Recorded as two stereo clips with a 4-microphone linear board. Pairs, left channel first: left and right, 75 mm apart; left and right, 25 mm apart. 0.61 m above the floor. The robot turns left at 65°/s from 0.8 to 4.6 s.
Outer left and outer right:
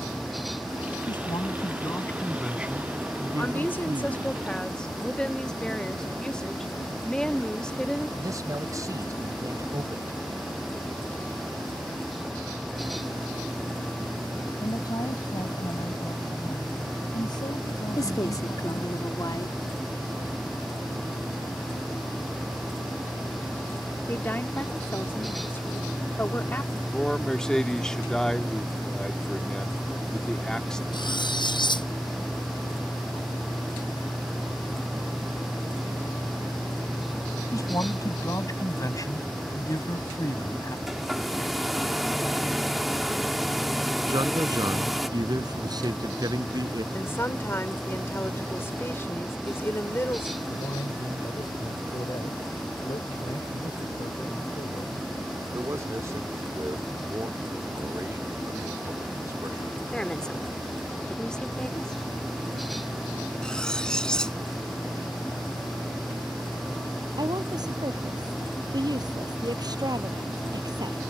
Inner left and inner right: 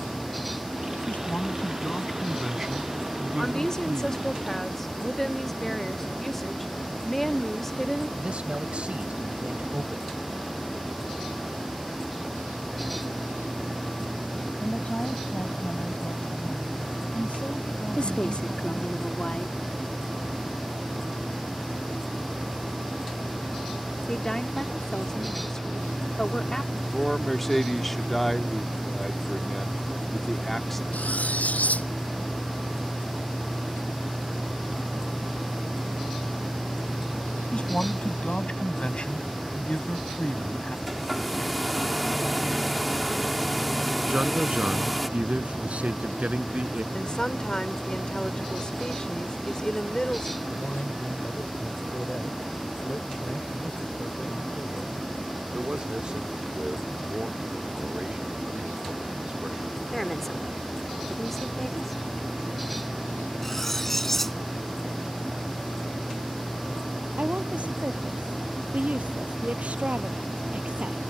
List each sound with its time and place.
1.1 s a man speaking: 90° left; by 4.4 s 125° right
3.4 s a woman speaking: 25° left (ahead or behind); by 8.1 s 10° left (ahead or behind)
8.2 s a man speaking: 50° right (ahead or behind)
14.6 s a woman speaking: 70° left (ahead or behind)
18.0 s a woman speaking: 50° left (ahead or behind)
24.1 s a woman speaking: 30° left (ahead or behind)
26.8 s a man speaking: 10° left (ahead or behind)
30.9 s cutlery clinking: 85° left
37.5 s a man speaking: 50° left (ahead or behind)
40.9 s a hair dryer: centre (ahead or behind)
44.1 s a man speaking: 60° right (ahead or behind)
46.9 s a woman speaking: 30° left (ahead or behind)
50.5 s a man speaking: 70° left (ahead or behind)
55.5 s a man speaking: 40° right (ahead or behind)
59.9 s a woman speaking: 10° left (ahead or behind)
63.4 s cutlery clinking: 10° left (ahead or behind)
67.2 s a woman speaking: 65° right (ahead or behind)